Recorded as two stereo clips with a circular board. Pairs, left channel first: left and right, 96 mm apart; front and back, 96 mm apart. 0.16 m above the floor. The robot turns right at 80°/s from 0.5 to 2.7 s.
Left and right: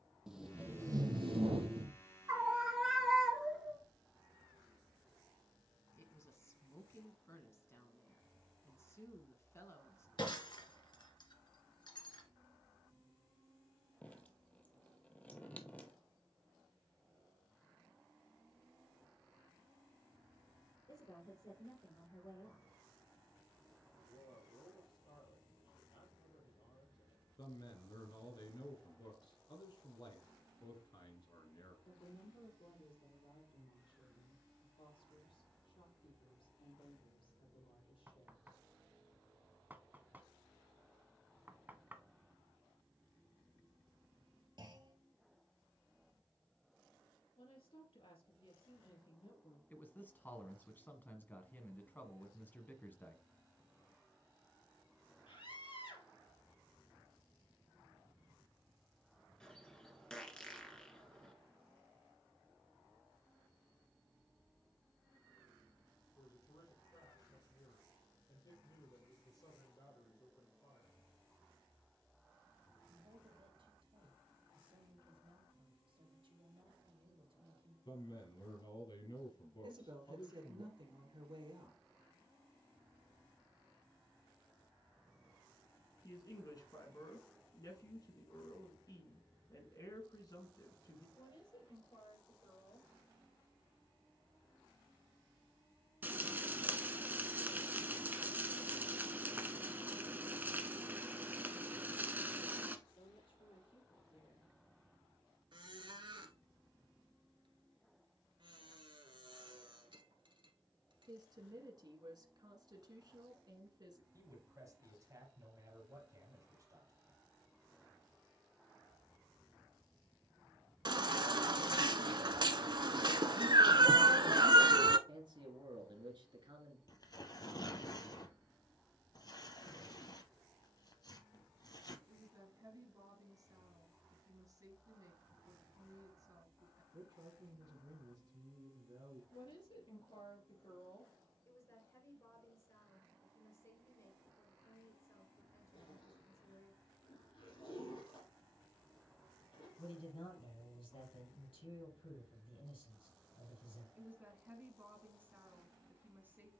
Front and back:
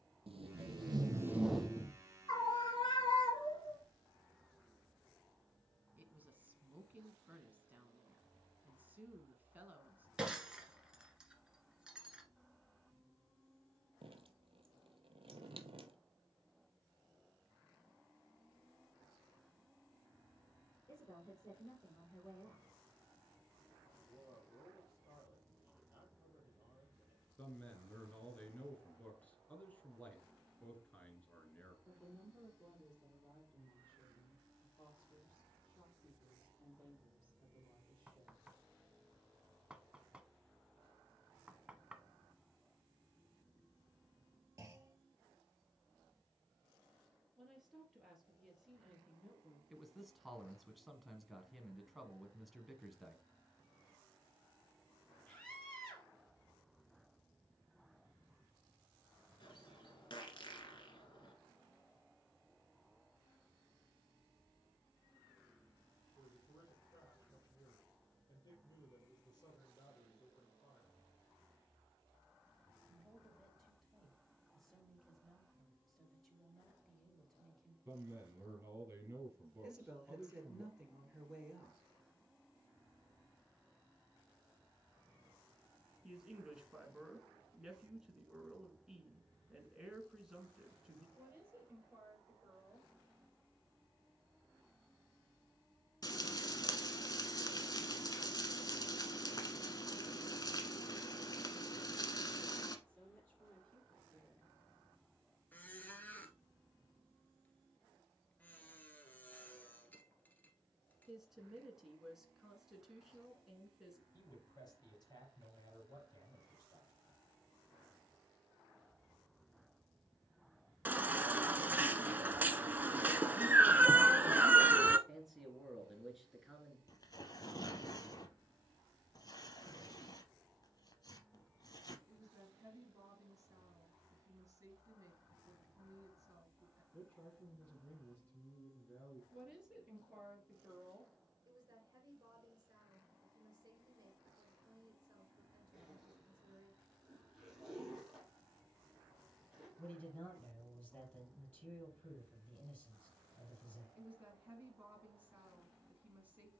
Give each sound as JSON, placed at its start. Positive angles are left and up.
{"t": 0.3, "sound": "tape being pulled", "azimuth_deg": -175, "distance_m": 0.9}
{"t": 2.3, "sound": "a scream", "azimuth_deg": -40, "distance_m": 2.5}
{"t": 6.0, "sound": "a woman speaking", "azimuth_deg": 125, "distance_m": 1.3}
{"t": 10.2, "sound": "breaking glass", "azimuth_deg": 100, "distance_m": 1.5}
{"t": 14.0, "sound": "dripping", "azimuth_deg": 165, "distance_m": 0.9}
{"t": 20.9, "sound": "a woman speaking", "azimuth_deg": 55, "distance_m": 3.0}
{"t": 23.9, "sound": "a man speaking", "azimuth_deg": 110, "distance_m": 5.0}
{"t": 27.4, "sound": "a man speaking", "azimuth_deg": 70, "distance_m": 1.7}
{"t": 31.9, "sound": "a woman speaking", "azimuth_deg": 80, "distance_m": 4.5}
{"t": 38.1, "sound": "knocking", "azimuth_deg": -120, "distance_m": 0.8}
{"t": 44.6, "sound": "a clunk", "azimuth_deg": -125, "distance_m": 1.3}
{"t": 47.4, "sound": "a woman speaking", "azimuth_deg": 95, "distance_m": 3.5}
{"t": 49.7, "sound": "a man speaking", "azimuth_deg": 90, "distance_m": 1.2}
{"t": 55.3, "sound": "a scream", "azimuth_deg": 80, "distance_m": 4.5}
{"t": 59.4, "sound": "a bird", "azimuth_deg": 10, "distance_m": 1.8}
{"t": 66.2, "sound": "a man speaking", "azimuth_deg": 55, "distance_m": 3.0}
{"t": 72.9, "sound": "a woman speaking", "azimuth_deg": -90, "distance_m": 3.0}
{"t": 77.8, "sound": "a man speaking", "azimuth_deg": 115, "distance_m": 4.0}
{"t": 79.6, "sound": "a woman speaking", "azimuth_deg": -100, "distance_m": 2.5}
{"t": 86.0, "sound": "a man speaking", "azimuth_deg": 100, "distance_m": 2.5}
{"t": 91.2, "sound": "a woman speaking", "azimuth_deg": 110, "distance_m": 4.0}
{"t": 96.0, "sound": "frying", "azimuth_deg": -30, "distance_m": 0.9}
{"t": 102.9, "sound": "a woman speaking", "azimuth_deg": 75, "distance_m": 4.5}
{"t": 105.5, "sound": "a squeak", "azimuth_deg": -70, "distance_m": 1.3}
{"t": 111.1, "sound": "a woman speaking", "azimuth_deg": -95, "distance_m": 1.9}
{"t": 114.1, "sound": "a man speaking", "azimuth_deg": -40, "distance_m": 3.5}
{"t": 120.8, "sound": "a baby crying", "azimuth_deg": -110, "distance_m": 0.5}
{"t": 125.1, "sound": "a man speaking", "azimuth_deg": -90, "distance_m": 2.5}
{"t": 126.9, "sound": "tearing paper", "azimuth_deg": 45, "distance_m": 0.6}
{"t": 132.1, "sound": "a woman speaking", "azimuth_deg": -130, "distance_m": 2.0}
{"t": 136.9, "sound": "a man speaking", "azimuth_deg": -65, "distance_m": 2.0}
{"t": 139.3, "sound": "a woman speaking", "azimuth_deg": 100, "distance_m": 3.5}
{"t": 141.4, "sound": "a woman speaking", "azimuth_deg": 125, "distance_m": 2.5}
{"t": 145.7, "sound": "a zipper", "azimuth_deg": 95, "distance_m": 4.0}
{"t": 149.8, "sound": "a man speaking", "azimuth_deg": 75, "distance_m": 5.5}
{"t": 153.9, "sound": "a woman speaking", "azimuth_deg": -130, "distance_m": 1.5}